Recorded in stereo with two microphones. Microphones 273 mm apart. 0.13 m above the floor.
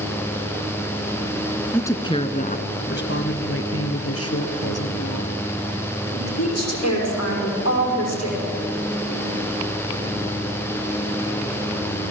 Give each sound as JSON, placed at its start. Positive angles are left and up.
{"t": 1.7, "sound": "a woman speaking", "side_deg": 5, "distance_m": 1.1}
{"t": 6.1, "sound": "a woman speaking", "side_deg": 60, "distance_m": 6.0}